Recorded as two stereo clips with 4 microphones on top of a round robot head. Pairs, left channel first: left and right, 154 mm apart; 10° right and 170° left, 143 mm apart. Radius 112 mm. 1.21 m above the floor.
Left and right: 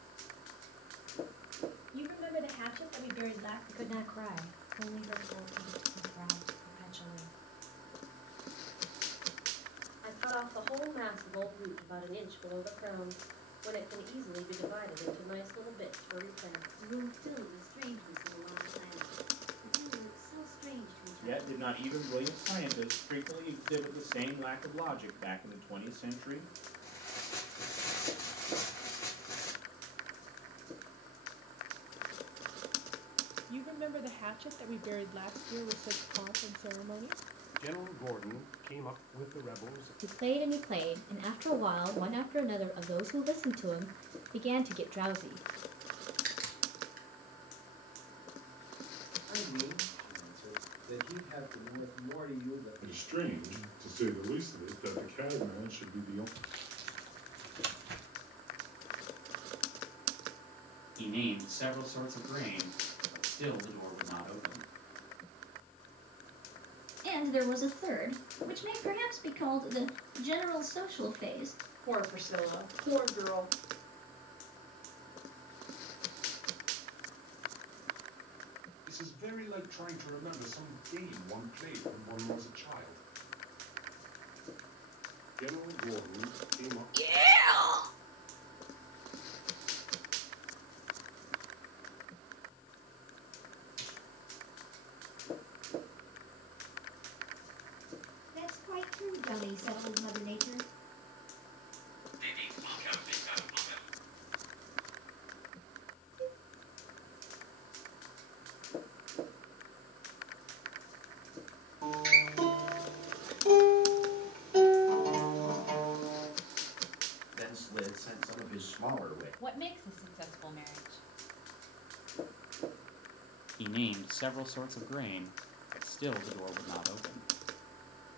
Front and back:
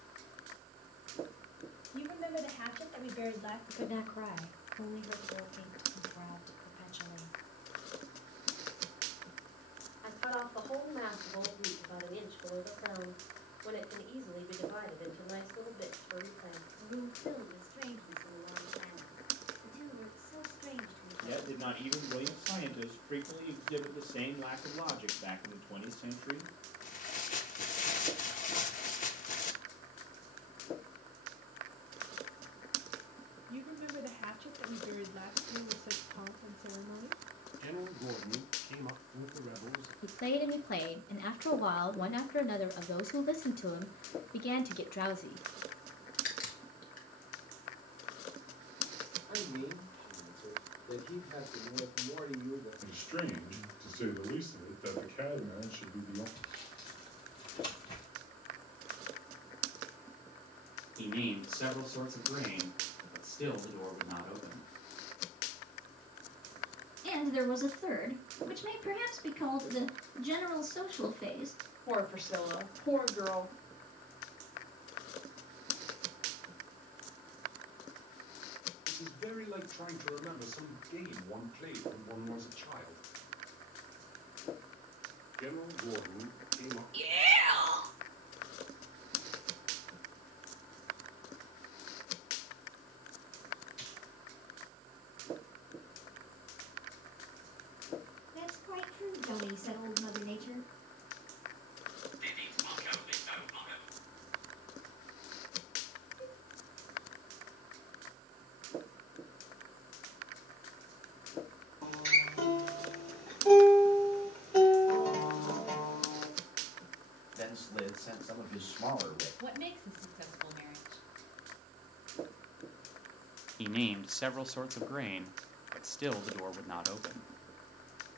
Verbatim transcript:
You remember the hatchet that we buried last? We could not cry. Only her cold feet and throb perpetually. I cut off the whole mass of old wheat about an inch below the crown, when it can easily be divided into nice little bits for replant. The room filled with strangeness of a lost planet. The universe so strange to me. Yet did not even brilliant scientists frequently exhibit the same lack of logic back in the twentieth century? You remember the hatchet that we buried last year with such pomp and ceremony? General Gordon came up with the rebels. He played and he played, and after a while, one after another of those who listened to him began to get drowsy. I knew, she answered, that he'd have to know more to you than... It is strange, to say the least of it, that the Cadman should be the only... He named several sorts of grain, but still the door would not open. And there was a third, which may perhaps be called the general social phase. Poor Priscilla. Poor girl. This is very like trying to remember some game one played when one was a child. General Gordon came up... Yeah! That's quite true, Johnny, said Old Mother Nature. Big beat, Monko, big go, Monko. Then Slid sent some of his smaller wit. What makes a successful marriage? He named several sorts of grain, but still the door would not open.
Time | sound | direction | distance
1.9 | a woman speaking | 80° right | 3.5 m
3.7 | a woman speaking | 5° right | 0.9 m
10.0 | a woman speaking | 75° right | 3.5 m
16.8 | a woman speaking | 70° right | 2.5 m
21.2 | a man speaking | 75° right | 1.8 m
26.8 | tearing paper | 15° left | 0.6 m
33.5 | a woman speaking | 140° right | 0.7 m
37.6 | a man speaking | 165° left | 1.1 m
40.0 | a woman speaking | 35° right | 0.6 m
46.1 | a crack | 50° right | 0.6 m
49.3 | a man speaking | 75° right | 3 m
52.8 | a man speaking | 70° right | 3 m
56.4 | sawing | 80° right | 0.6 m
61.0 | a man speaking | 75° right | 3 m
67.0 | a woman speaking | 100° right | 2 m
71.9 | a woman speaking | 75° right | 2.5 m
78.9 | a man speaking | 75° right | 3.5 m
85.4 | a man speaking | 70° right | 3 m
86.9 | a shout | 155° right | 0.9 m
93.8 | a splash | 105° right | 1.6 m
98.3 | a woman speaking | 85° right | 3 m
102.2 | whispering | 75° right | 3 m
106.2 | a cowbell | 55° right | 3 m
111.8 | a guitar | 90° right | 2 m
117.3 | a man speaking | 80° right | 3 m
119.4 | a woman speaking | 165° left | 1.0 m
123.6 | a man speaking | 85° left | 0.6 m